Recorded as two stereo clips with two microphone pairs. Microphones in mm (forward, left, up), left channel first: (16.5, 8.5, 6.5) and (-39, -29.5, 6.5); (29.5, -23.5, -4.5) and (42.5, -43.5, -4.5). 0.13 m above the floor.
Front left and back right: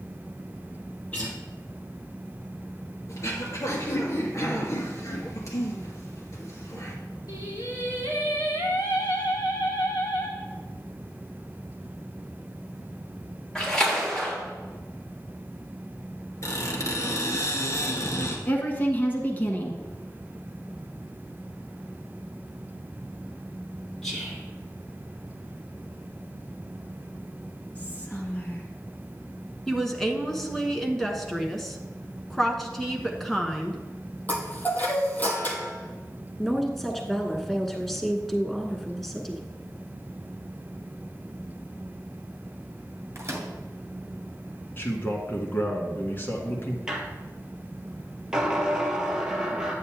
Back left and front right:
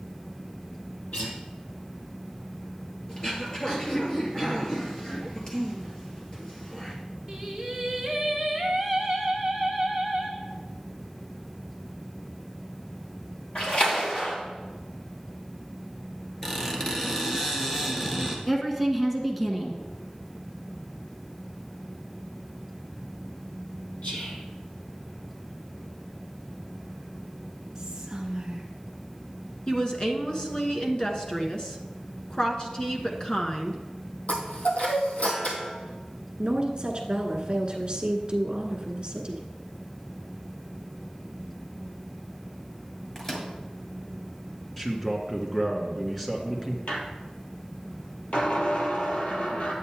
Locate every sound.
1.1 s a guitar: 105° left, 2.5 m
3.1 s throat clearing: 65° left, 2 m
7.3 s singing: 45° left, 1.9 m
13.6 s a splash: 110° left, 3.5 m
16.4 s a squeak: 55° left, 1.5 m
18.5 s a woman speaking: 35° left, 1.1 m
24.0 s whispering: 120° left, 4 m
27.8 s whispering: straight ahead, 1.2 m
29.7 s a woman speaking: 120° left, 1.2 m
34.3 s a chime: 100° left, 2.0 m
36.4 s a woman speaking: 50° right, 1.3 m
43.1 s a microwave: 175° right, 1.9 m
44.8 s a man speaking: 50° left, 1.4 m
46.9 s a squeak: 135° left, 1.5 m